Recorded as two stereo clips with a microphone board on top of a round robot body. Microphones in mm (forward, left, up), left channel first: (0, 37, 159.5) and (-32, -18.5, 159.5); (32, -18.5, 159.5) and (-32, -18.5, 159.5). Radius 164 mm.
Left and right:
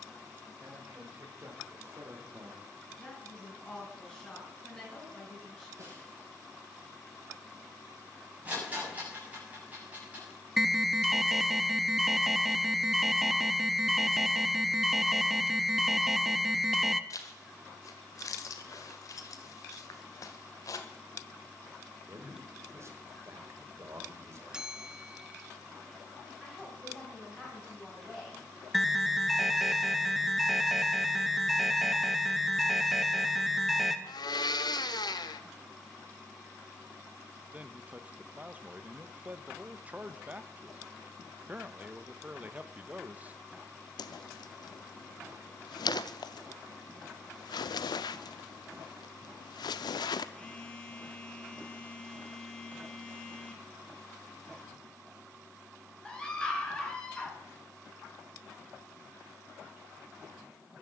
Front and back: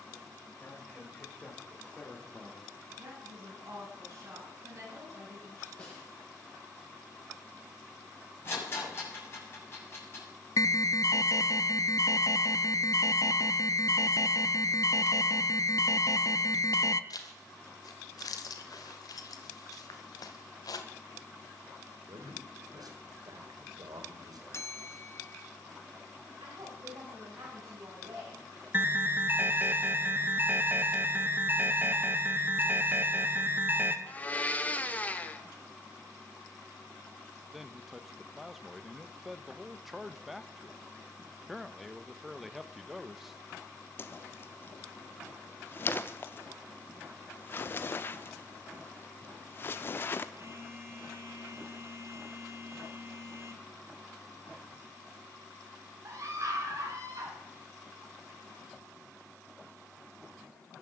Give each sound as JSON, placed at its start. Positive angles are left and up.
{"t": 0.6, "sound": "a man speaking", "azimuth_deg": -60, "distance_m": 4.5}
{"t": 3.0, "sound": "a woman speaking", "azimuth_deg": 135, "distance_m": 8.5}
{"t": 5.8, "sound": "a snare drum", "azimuth_deg": -70, "distance_m": 7.0}
{"t": 8.4, "sound": "a rattle", "azimuth_deg": -50, "distance_m": 8.0}
{"t": 10.6, "sound": "an alarm", "azimuth_deg": -30, "distance_m": 0.7}
{"t": 17.1, "sound": "a zipper", "azimuth_deg": 25, "distance_m": 1.8}
{"t": 22.1, "sound": "a man speaking", "azimuth_deg": -165, "distance_m": 3.0}
{"t": 24.5, "sound": "a bell", "azimuth_deg": -40, "distance_m": 1.3}
{"t": 26.4, "sound": "a woman speaking", "azimuth_deg": 150, "distance_m": 5.5}
{"t": 28.7, "sound": "an alarm", "azimuth_deg": 155, "distance_m": 1.9}
{"t": 34.1, "sound": "a blender", "azimuth_deg": 70, "distance_m": 0.7}
{"t": 37.5, "sound": "a man speaking", "azimuth_deg": -95, "distance_m": 1.1}
{"t": 44.0, "sound": "a whoosh", "azimuth_deg": 60, "distance_m": 0.6}
{"t": 50.4, "sound": "a phone buzzing", "azimuth_deg": 135, "distance_m": 2.5}
{"t": 56.0, "sound": "a scream", "azimuth_deg": 140, "distance_m": 4.5}